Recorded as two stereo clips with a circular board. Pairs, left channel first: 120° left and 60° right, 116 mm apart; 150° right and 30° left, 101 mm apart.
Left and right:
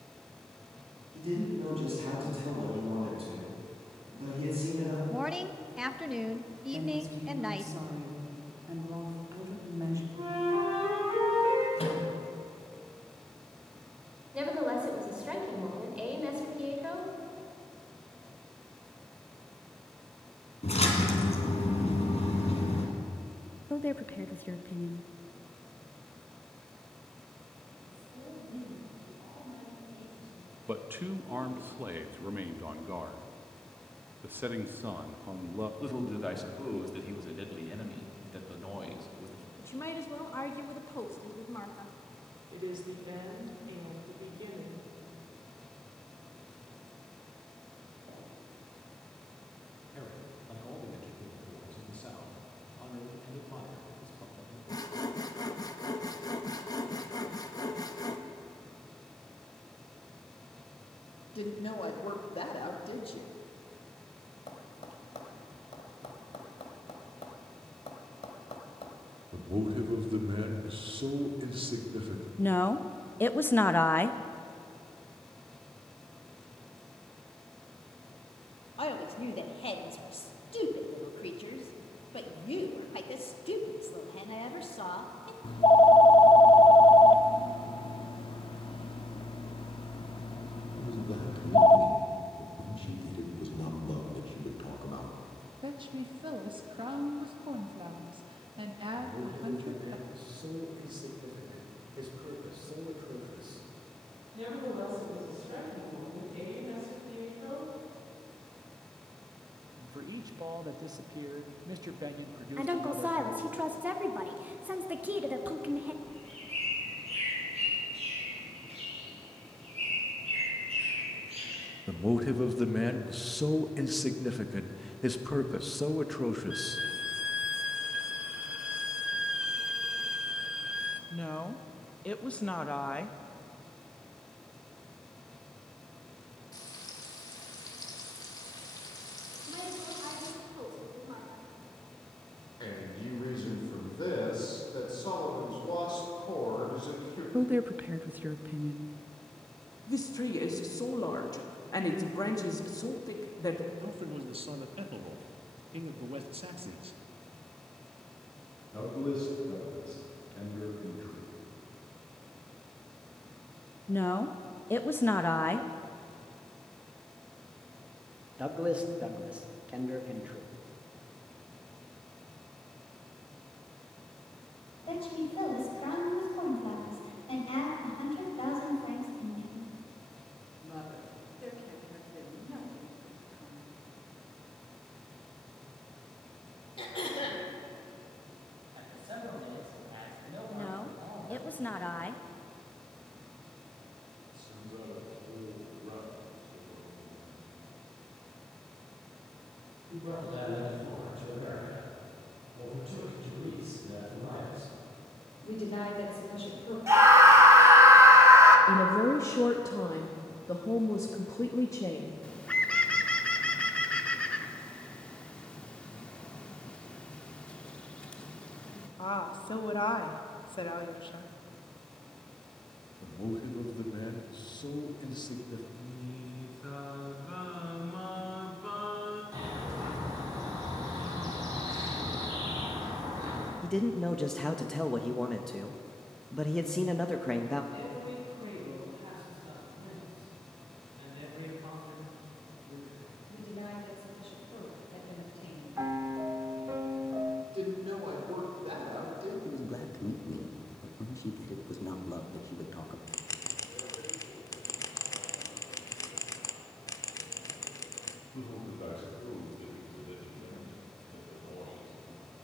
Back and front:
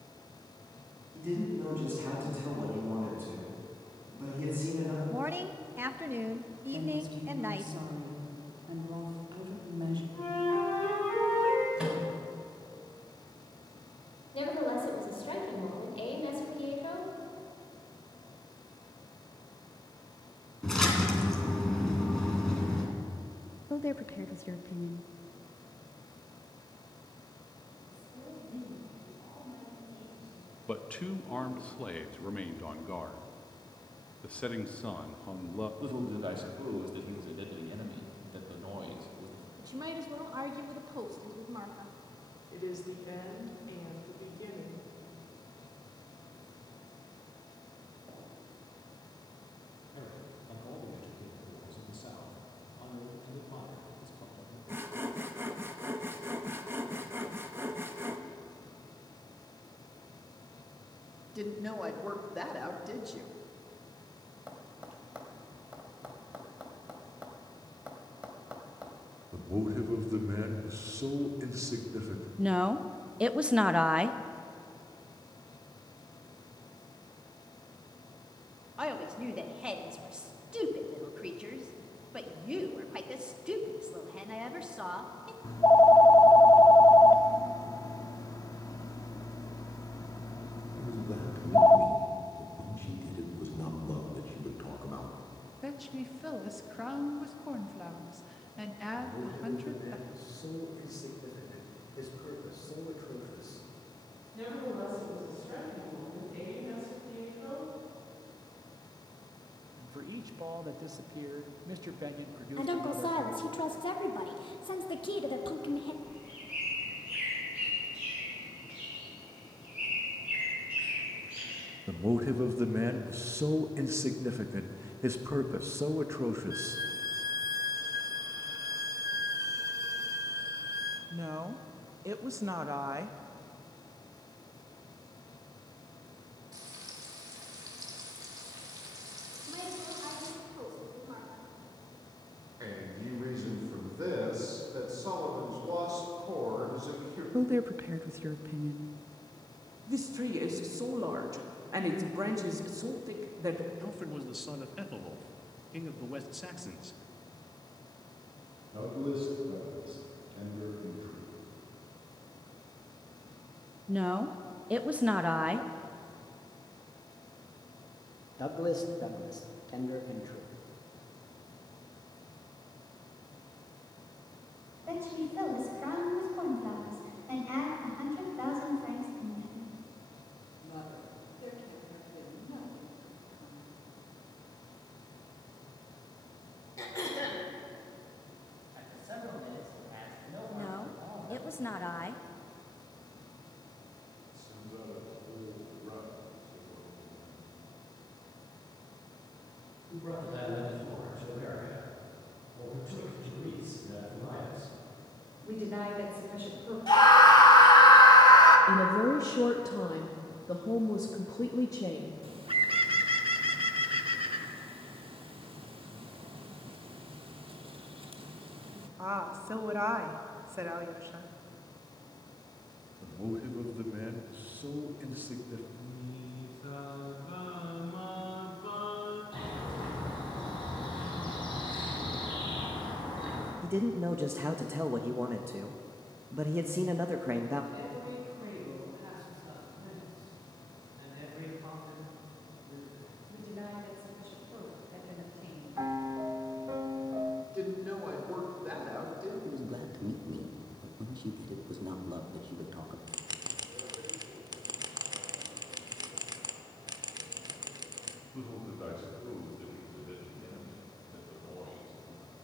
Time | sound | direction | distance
1.1 | a man speaking | 35° right | 5.5 m
5.1 | a woman speaking | 20° left | 0.7 m
6.7 | a woman speaking | 5° right | 2.0 m
10.1 | a flute | 80° right | 4.5 m
11.8 | a microwave | 110° left | 3.5 m
14.3 | a woman speaking | 140° right | 3 m
20.6 | a splash | 125° left | 2.5 m
23.7 | a woman speaking | straight behind | 0.5 m
27.8 | a woman speaking | 110° right | 6.5 m
30.7 | a man speaking | 95° right | 0.7 m
35.8 | a man speaking | 30° left | 1.7 m
39.6 | a woman speaking | 60° left | 1.2 m
42.5 | a woman speaking | 105° right | 2 m
48.1 | tapping | 35° right | 3.5 m
49.9 | a man speaking | 165° right | 2 m
54.7 | sawing | 85° left | 0.8 m
61.4 | a woman speaking | 115° left | 1.4 m
64.5 | tapping | 105° left | 1.5 m
69.3 | a man speaking | 25° right | 1.3 m
72.4 | a woman speaking | 90° left | 0.5 m
78.8 | a woman speaking | 110° left | 1.3 m
85.4 | a phone ringing | 155° left | 0.6 m
90.8 | a man speaking | 150° left | 2.5 m
95.6 | a woman speaking | 60° right | 1.2 m
99.0 | a man speaking | 100° right | 2.5 m
104.3 | a woman speaking | 65° right | 6.5 m
109.8 | a man speaking | 15° right | 0.8 m
112.6 | a woman speaking | 135° right | 1.3 m
116.0 | a bird | 50° right | 6 m
121.9 | a man speaking | 30° left | 0.8 m
126.5 | a violin | 20° left | 0.8 m
131.1 | a woman speaking | 50° left | 0.7 m
136.5 | frying | 70° left | 1.7 m
139.3 | a woman speaking | 15° right | 2.5 m
142.6 | a man speaking | 75° left | 2.5 m
147.3 | a woman speaking | straight ahead | 0.5 m
149.9 | a woman speaking | 75° left | 1.4 m
153.8 | a man speaking | 60° right | 1.0 m
158.7 | a man speaking | 40° left | 4.5 m
163.9 | a woman speaking | 85° left | 0.5 m
168.4 | a man speaking | 135° right | 1.3 m
174.9 | a woman speaking | 95° left | 4 m
180.6 | a woman speaking | 145° right | 2 m
186.8 | throat clearing | 155° left | 2.5 m
188.8 | a man speaking | 25° right | 5.5 m
190.5 | a woman speaking | 175° left | 0.9 m
194.3 | a man speaking | 20° right | 2.5 m
199.9 | a man speaking | 80° right | 6.5 m
205.4 | a woman speaking | 100° left | 2.5 m
206.9 | a scream | 120° right | 2 m
208.7 | a woman speaking | 170° left | 0.9 m
212.2 | a bird | 40° left | 0.7 m
219.0 | a woman speaking | 85° left | 1.0 m
223.0 | a man speaking | 95° left | 1.2 m
225.7 | singing | 150° right | 2.5 m
229.3 | a bird | 115° right | 5.5 m
233.6 | a man speaking | 45° left | 0.7 m
237.7 | a man speaking | 25° right | 4.5 m
243.3 | a woman speaking | 95° left | 3 m
245.8 | a piano | 10° right | 0.6 m
247.5 | a woman speaking | 45° right | 2.5 m
249.4 | a man speaking | 65° left | 1.3 m
253.1 | a bell | 65° left | 0.6 m
258.3 | a man speaking | 135° left | 3 m